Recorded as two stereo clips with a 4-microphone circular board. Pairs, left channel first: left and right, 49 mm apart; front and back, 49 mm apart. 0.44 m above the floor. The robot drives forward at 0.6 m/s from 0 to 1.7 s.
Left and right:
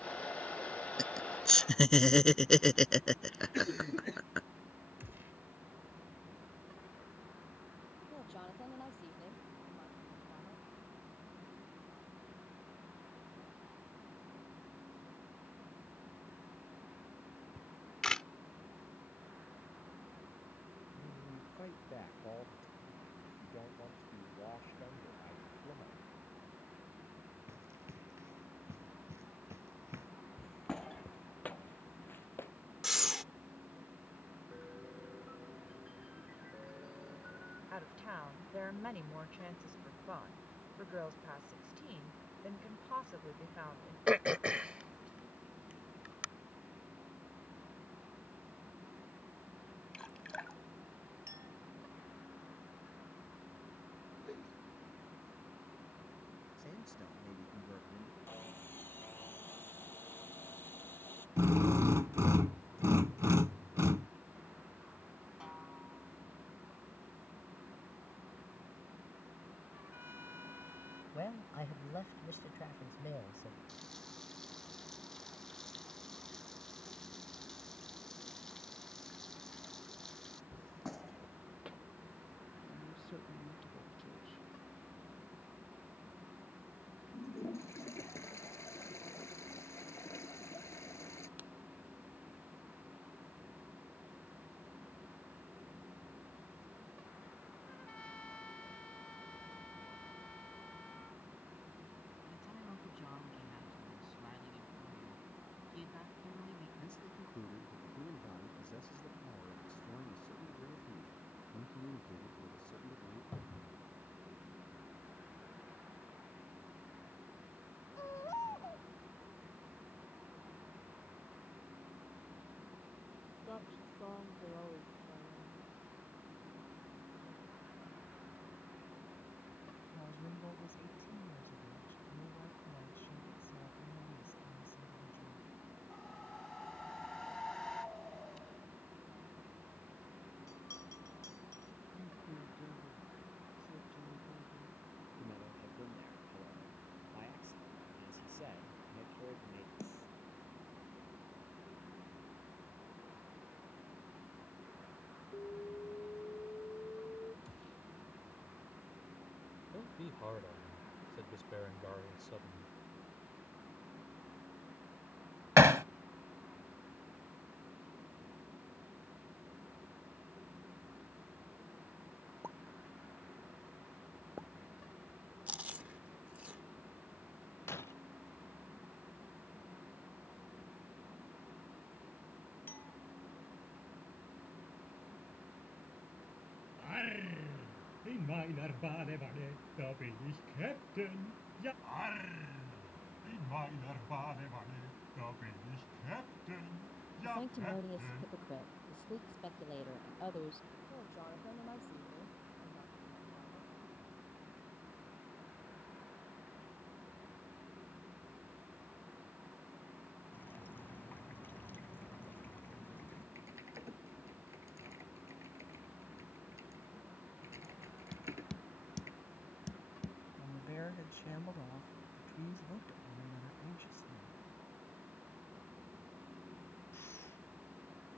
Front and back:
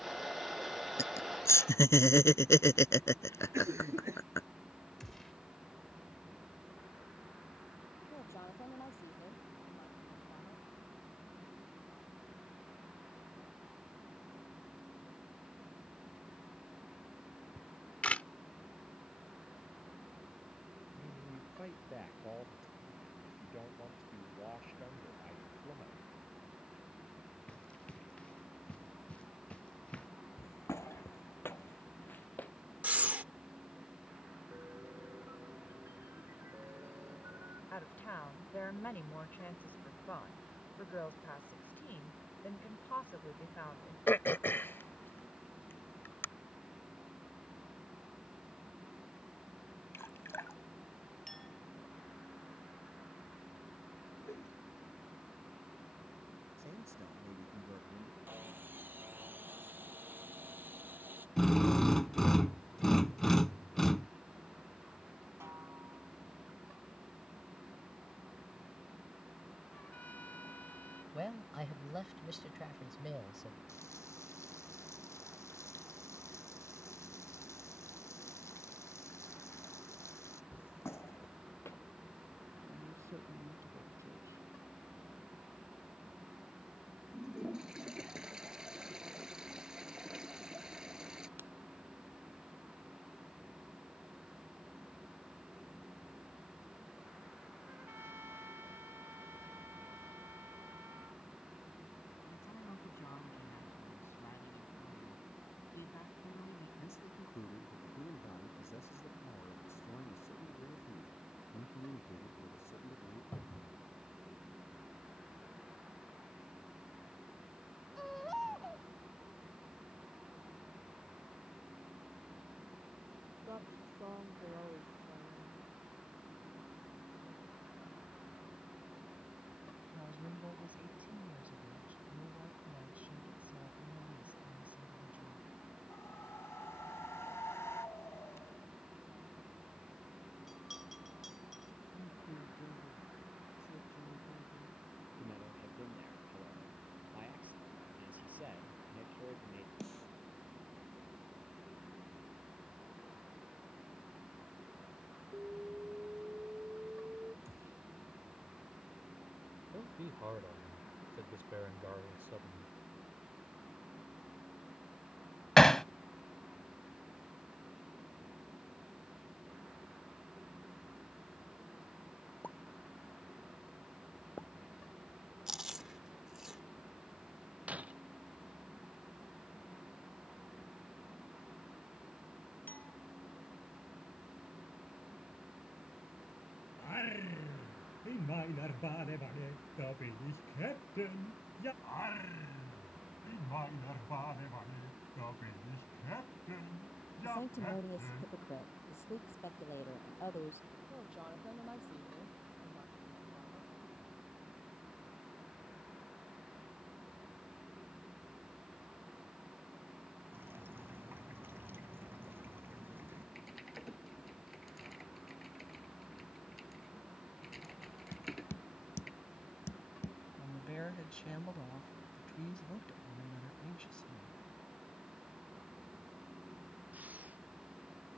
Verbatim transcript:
Fight back all the time. You don't want to be washed under by the flood. Out of town, there are many more chances for fun for girls past sixteen than can possibly be found in Sandstone maybe converted into. Well, I have left Mister Trafford's mail, so... Concluded that the human body possesses the power of storing a certain degree of heat when communicated with a certain degree of That song they always playing. While Rimbaud was eighteen years of age, no white blood showed itself in the least on this individual. The meadow had been there, however, by accident, and as he said, he had carried the maiden. Don't be hard on him, said Miss Berengaria suddenly. In meiner Badewanne, da bin ich Captain. Ja. Arr, in meiner Badewanne, da bin ich Captain. Ja, Sanctimonious Captain. Hypocrite, the sleek speculator, and others. Hello, Jonathan, a nice evening. Had shambled off, the trees looked at one another anxiously.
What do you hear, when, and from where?
1.0 s laughter: 15° left
3.5 s a cough: straight behind
5.0 s a gunshot: 80° right
8.1 s a woman speaking: 10° left
17.6 s a camera shutter: 30° left
20.9 s a man speaking: 95° left
27.5 s running footsteps: 65° right
30.4 s footsteps: 5° left; by 32.5 s 55° left
32.8 s breathing: 165° right
34.5 s a piano: 160° right
37.7 s a woman speaking: 30° right
44.1 s throat clearing: 25° right
49.9 s dripping: 20° left
51.3 s a clink: 80° right
54.2 s a whoosh: 15° left
56.6 s a man speaking: 170° left
58.3 s sawing: 135° left
61.4 s a drill: 80° right
65.4 s a snare drum: 160° right
69.7 s a trumpet: 50° right
71.1 s a man speaking: 95° left
73.7 s a running tap: 10° left
80.5 s footsteps: 40° left; by 81.8 s 20° right
82.7 s a woman speaking: 175° left
87.1 s a toilet flushing: 105° left
91.4 s breaking glass: 140° right
97.7 s a trumpet: 155° left
102.2 s a man speaking: 10° right
106.8 s a man speaking: 25° left
113.3 s a cupboard door: 35° left
118.0 s a baby crying: 85° left
123.4 s a woman speaking: 170° left
129.9 s a woman speaking: 125° left
135.9 s a whoosh: 15° left
140.5 s a bell: 95° left
141.9 s a woman speaking: 20° right
145.2 s a man speaking: 125° right
149.8 s a snare drum: 80° left
155.3 s an alarm: 125° left
157.4 s a gunshot: 165° left
159.7 s a man speaking: 175° left
165.6 s hammering: 80° right
172.4 s a pop: 50° right
175.5 s chewing: 110° right
177.7 s breaking glass: 120° left
182.7 s a clink: 50° left
186.8 s singing: 20° right
191.8 s singing: straight ahead
197.2 s a woman speaking: 25° left
200.9 s a woman speaking: 110° left
210.3 s dripping: 140° left
213.3 s typing on a keyboard: 90° right
218.1 s tapping: 15° left
220.4 s a woman speaking: 70° left
226.9 s breathing: 125° left